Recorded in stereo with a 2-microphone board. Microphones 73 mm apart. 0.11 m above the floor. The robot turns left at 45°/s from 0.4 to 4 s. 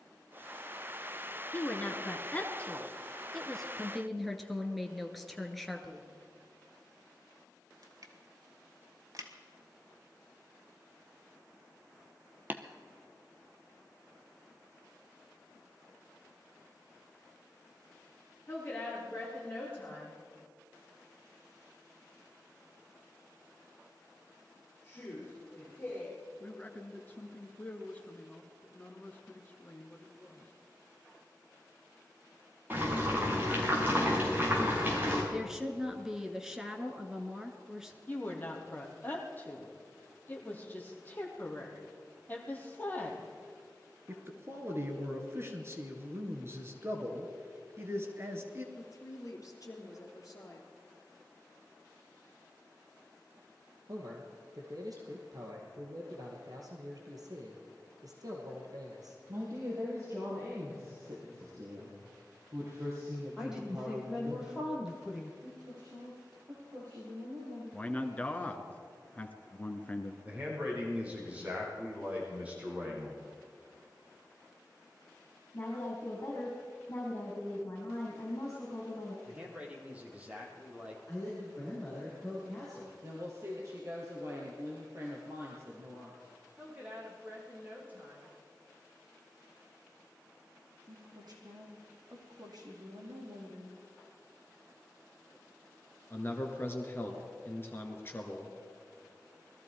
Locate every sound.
1.5 s a woman speaking: 20° left (ahead or behind), 1.3 m; by 3.7 s 5° left (ahead or behind), 1.3 m
3.8 s a woman speaking: 5° right (ahead or behind), 1.4 m; by 6.1 s centre (ahead or behind), 1.4 m
7.8 s crushing: 55° right (ahead or behind), 1.3 m
12.5 s tapping: 25° right (ahead or behind), 0.9 m
18.5 s a woman speaking: 20° left (ahead or behind), 8 m
24.8 s a man speaking: 35° left (ahead or behind), 6 m
26.4 s a man speaking: 25° left (ahead or behind), 1.4 m
32.7 s boiling: 25° right (ahead or behind), 5 m
35.3 s a woman speaking: 10° right (ahead or behind), 1.3 m
38.1 s a woman speaking: 25° left (ahead or behind), 3 m
44.1 s a man speaking: 35° right (ahead or behind), 1.9 m
48.8 s a woman speaking: 50° left (ahead or behind), 3 m
53.9 s a man speaking: 60° right (ahead or behind), 2.5 m
59.3 s a woman speaking: 50° right (ahead or behind), 4 m
63.4 s a woman speaking: 10° right (ahead or behind), 4.5 m
65.4 s a woman speaking: 75° right (ahead or behind), 7.5 m
67.7 s a man speaking: 20° left (ahead or behind), 1.2 m
70.2 s a man speaking: 20° right (ahead or behind), 5 m
75.5 s a woman speaking: 45° left (ahead or behind), 5 m
79.2 s a man speaking: 20° right (ahead or behind), 3 m
81.1 s a man speaking: centre (ahead or behind), 5 m
83.0 s a woman speaking: 40° right (ahead or behind), 2.5 m
86.6 s a woman speaking: 20° right (ahead or behind), 5.5 m
90.9 s a woman speaking: 70° right (ahead or behind), 4.5 m
96.1 s a man speaking: 30° left (ahead or behind), 1.9 m